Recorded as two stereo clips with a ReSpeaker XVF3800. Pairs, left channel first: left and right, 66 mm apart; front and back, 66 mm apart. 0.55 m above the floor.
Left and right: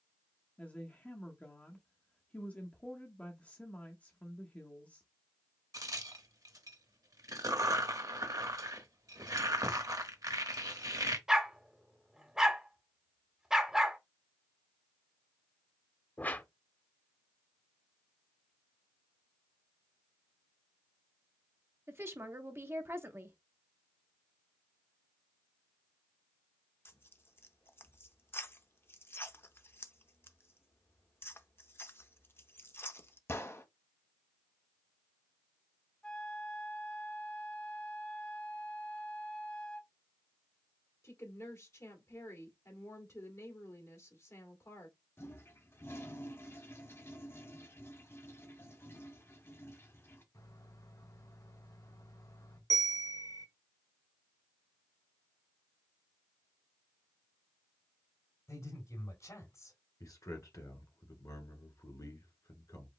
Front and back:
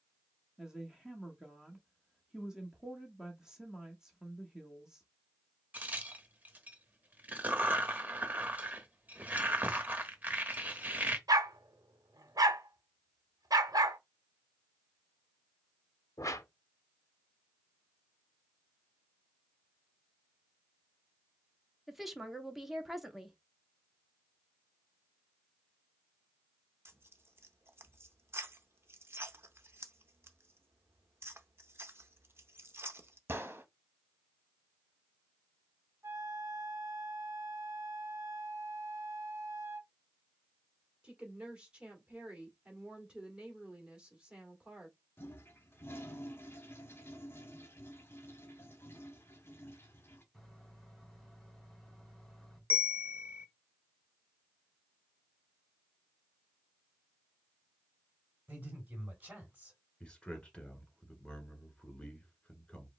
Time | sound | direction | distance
0.6 | a woman speaking | 115° left | 1.0 m
5.7 | a crack | 115° right | 0.9 m
11.3 | a dog barking | 170° right | 0.8 m
16.2 | a whoosh | 25° left | 0.6 m
21.9 | a woman speaking | 95° right | 0.9 m
26.9 | tearing paper | 135° left | 0.5 m
33.3 | a gunshot | 135° left | 0.7 m
36.0 | a flute | 160° left | 0.7 m
41.0 | a woman speaking | 110° left | 1.9 m
45.2 | a toilet flushing | 45° left | 0.8 m
50.3 | a microwave | 85° left | 1.9 m
52.7 | a bell | 120° right | 0.7 m
58.5 | a man speaking | 115° left | 3 m
60.0 | a man speaking | 75° left | 1.6 m